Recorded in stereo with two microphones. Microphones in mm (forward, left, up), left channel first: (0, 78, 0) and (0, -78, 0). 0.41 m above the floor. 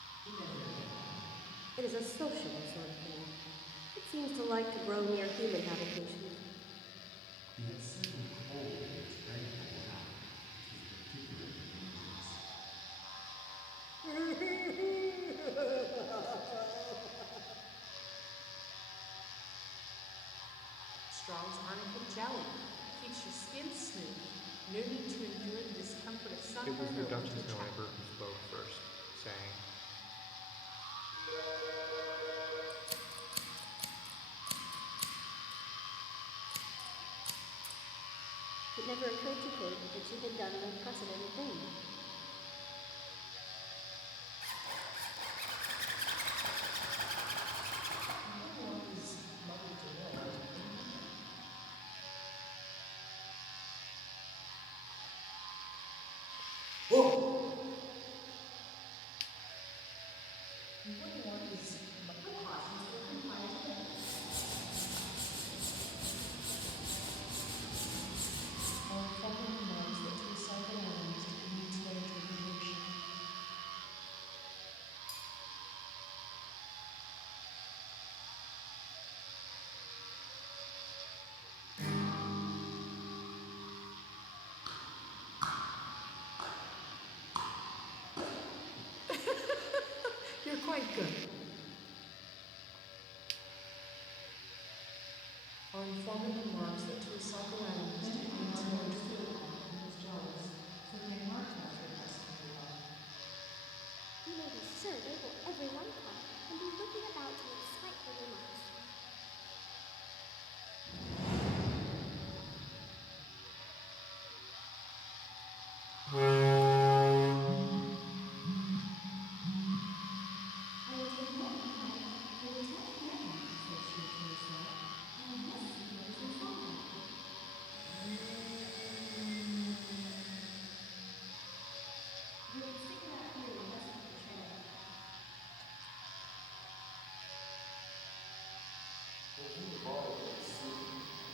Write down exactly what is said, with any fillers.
It is a sociable sort of thing. It seems to like to grow near human habitations. Yet so cold in its rainfall now, which is particularly dangerous. Strong's arnica jelly keeps your skin smooth. No need to endure the discomfort of sunburn. It was the Duchess, however, who spoke first, saying, It never occurred to Kate that she had done an unprecedented thing. Quite good. Our informant remarks that to a psychoanalyst, it means more to feel and is jealous, so they mark that their destiny well. You may be sure they will everyone come and be looking about to make spiteful remarks.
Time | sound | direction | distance
0.2 | a man speaking | 55° left (ahead or behind) | 5 m
1.8 | a woman speaking | 15° right (ahead or behind) | 0.8 m
7.6 | a man speaking | 15° right (ahead or behind) | 2.5 m
14.0 | laughter | 20° left (ahead or behind) | 0.8 m
21.1 | a woman speaking | 5° right (ahead or behind) | 1.2 m
26.6 | a man speaking | 5° left (ahead or behind) | 0.8 m
31.1 | a phone ringing | 60° right (ahead or behind) | 3 m
32.7 | scissors | 35° right (ahead or behind) | 0.9 m
38.8 | a woman speaking | 10° left (ahead or behind) | 0.7 m
44.4 | a zipper | 70° right (ahead or behind) | 1.3 m
48.2 | a woman speaking | 40° right (ahead or behind) | 2 m
50.1 | tapping | 55° left (ahead or behind) | 4.5 m
56.9 | a shout | 35° right (ahead or behind) | 1.5 m
60.8 | a woman speaking | 40° left (ahead or behind) | 1.6 m
62.2 | a woman speaking | 15° left (ahead or behind) | 5 m
63.8 | a whoosh | 30° left (ahead or behind) | 1.4 m
68.9 | a woman speaking | 65° left (ahead or behind) | 1.7 m
75.1 | a bell | 60° left (ahead or behind) | 2.5 m
81.8 | a guitar | 80° right | 2 m
84.7 | a clap | 30° right (ahead or behind) | 2.5 m
88.8 | a giggle | centre (ahead or behind) | 0.8 m
95.7 | a woman speaking | centre (ahead or behind) | 1.7 m
98.0 | a woman speaking | 35° left (ahead or behind) | 3.5 m
104.3 | a woman speaking | 20° left (ahead or behind) | 0.8 m
110.9 | a whoosh | 40° left (ahead or behind) | 2.5 m
116.1 | a door slam | 10° left (ahead or behind) | 0.9 m
117.5 | a phone buzzing | 30° right (ahead or behind) | 1.6 m
120.9 | a woman speaking | 15° left (ahead or behind) | 3.5 m
127.7 | a blender | 15° left (ahead or behind) | 2.5 m
132.5 | a woman speaking | 60° left (ahead or behind) | 3 m
139.4 | a man speaking | 25° right (ahead or behind) | 2 m